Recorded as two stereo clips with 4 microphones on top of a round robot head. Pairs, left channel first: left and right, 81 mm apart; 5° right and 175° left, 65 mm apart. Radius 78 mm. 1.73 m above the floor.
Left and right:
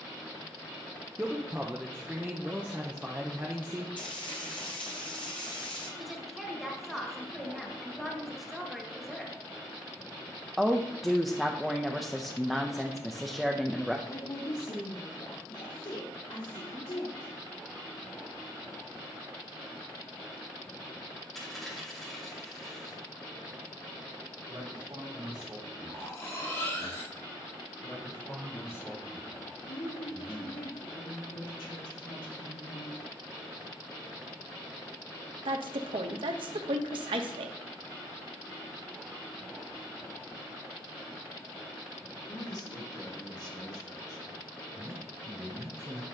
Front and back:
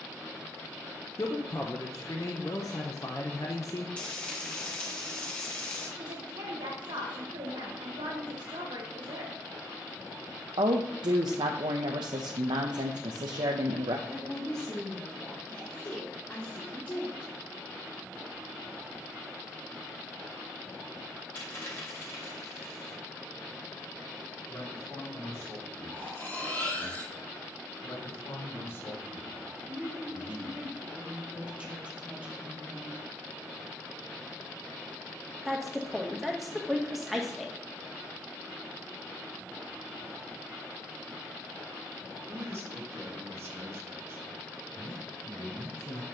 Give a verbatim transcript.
Your public should remain well satisfied at having seen. You should carry that sauce and put it out and broaden to strawberry preserve. Oh, do stop worrying over such nonsense, Missus Sheridan interrupted. Let me see. Okay, here, I see you did. Like a fun unsolved case. Yes, like a fun unsolved case. Do you think it is Mm. grateful when you go to church as much as you don't? That's the point. That's the point precisely. Who is looked at with satisfaction? Well, you did mention that.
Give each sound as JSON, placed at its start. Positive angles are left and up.
{"t": 1.2, "sound": "a man speaking", "azimuth_deg": -25, "distance_m": 0.5}
{"t": 4.0, "sound": "frying", "azimuth_deg": 55, "distance_m": 1.3}
{"t": 6.0, "sound": "a woman speaking", "azimuth_deg": 180, "distance_m": 1.8}
{"t": 10.6, "sound": "a woman speaking", "azimuth_deg": 180, "distance_m": 0.6}
{"t": 14.1, "sound": "a woman speaking", "azimuth_deg": 70, "distance_m": 2.5}
{"t": 15.5, "sound": "a woman speaking", "azimuth_deg": 55, "distance_m": 2.5}
{"t": 21.4, "sound": "a dropped coin", "azimuth_deg": 5, "distance_m": 1.1}
{"t": 24.5, "sound": "a man speaking", "azimuth_deg": -45, "distance_m": 3.5}
{"t": 25.9, "sound": "cutlery clinking", "azimuth_deg": 55, "distance_m": 4.0}
{"t": 27.8, "sound": "a man speaking", "azimuth_deg": 45, "distance_m": 4.5}
{"t": 29.7, "sound": "a woman speaking", "azimuth_deg": 100, "distance_m": 2.0}
{"t": 35.5, "sound": "a woman speaking", "azimuth_deg": -100, "distance_m": 0.9}
{"t": 42.3, "sound": "a man speaking", "azimuth_deg": 125, "distance_m": 1.8}
{"t": 44.8, "sound": "a man speaking", "azimuth_deg": -60, "distance_m": 3.5}